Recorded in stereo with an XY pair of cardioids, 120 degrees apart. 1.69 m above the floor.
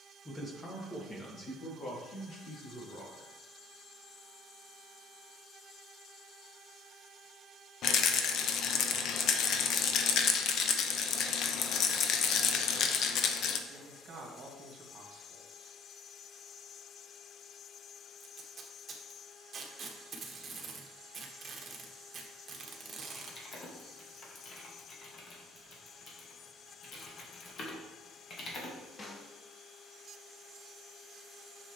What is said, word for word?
With his powerful hands, he broke off huge pieces of rock. With God, all things are possible.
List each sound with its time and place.
0.2 s a man speaking: straight ahead, 1.5 m; by 3.3 s 50° left, 5 m
7.8 s a rattle: 65° left, 0.7 m
13.7 s a man speaking: 40° right, 2 m
18.2 s tape being pulled: 35° right, 1.4 m
23.2 s typing on a keyboard: 45° left, 1.8 m
29.0 s a snare drum: 30° left, 0.9 m